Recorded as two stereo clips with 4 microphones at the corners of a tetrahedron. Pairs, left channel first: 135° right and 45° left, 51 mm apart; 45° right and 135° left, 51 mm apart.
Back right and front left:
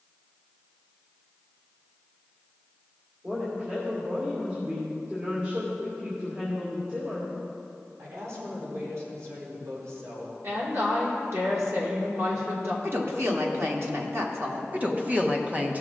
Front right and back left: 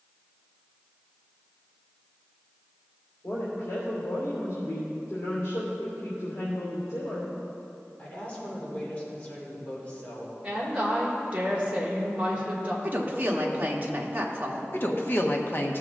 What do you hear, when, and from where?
3.2 s a woman speaking: 10° right, 3 m
8.0 s a woman speaking: 20° left, 3.5 m
10.4 s a woman speaking: 70° left, 3 m
12.8 s a woman speaking: 80° left, 1.5 m
14.7 s a woman speaking: 10° right, 1.2 m